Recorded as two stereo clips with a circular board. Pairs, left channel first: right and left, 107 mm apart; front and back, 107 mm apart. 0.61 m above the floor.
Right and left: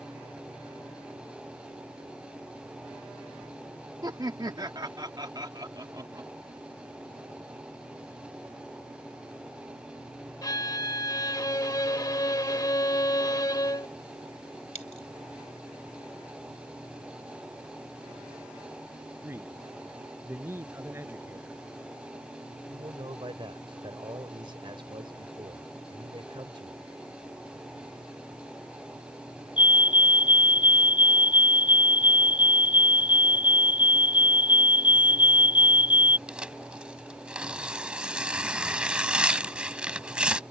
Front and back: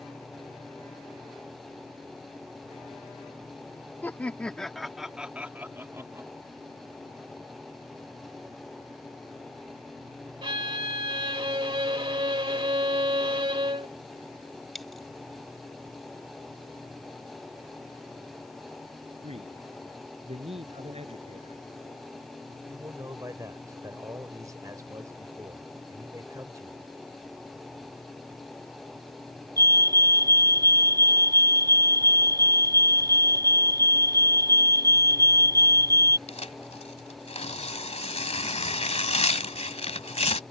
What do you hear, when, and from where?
4.0 s laughter: 65° left; by 6.3 s 130° left
10.4 s a violin: 145° right
14.8 s a dropped coin: 90° right
19.2 s a man speaking: 160° left
22.7 s a man speaking: 125° left
29.6 s a fire alarm: 125° right
36.3 s tearing paper: 10° left